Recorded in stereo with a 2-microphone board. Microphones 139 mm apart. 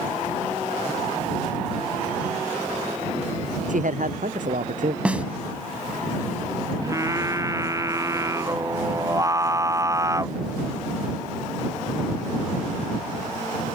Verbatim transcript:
She had had plentiful opportunity.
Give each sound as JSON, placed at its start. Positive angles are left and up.
{"t": 3.7, "sound": "a man speaking", "side_deg": -70}
{"t": 5.0, "sound": "a snare drum", "side_deg": -10}
{"t": 6.8, "sound": "singing", "side_deg": -20}